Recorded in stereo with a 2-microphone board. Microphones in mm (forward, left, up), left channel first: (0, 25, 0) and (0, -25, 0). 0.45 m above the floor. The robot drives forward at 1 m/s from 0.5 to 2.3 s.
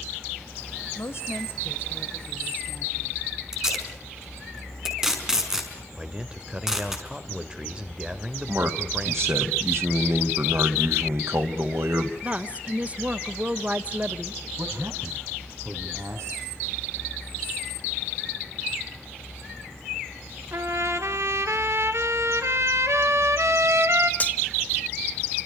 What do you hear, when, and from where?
0.9 s a woman speaking: 60° left (ahead or behind), 1.5 m; by 3.2 s 35° left (ahead or behind), 2 m
3.5 s tape being pulled: 10° right (ahead or behind), 5 m
6.0 s a man speaking: 20° right (ahead or behind), 2 m
8.5 s a man speaking: 60° right (ahead or behind), 2.5 m
12.2 s a woman speaking: 30° right (ahead or behind), 1.3 m
14.6 s a man speaking: 65° right (ahead or behind), 4 m
20.5 s a trumpet: 65° right (ahead or behind), 1.8 m
24.2 s cutlery clinking: 30° left (ahead or behind), 1.1 m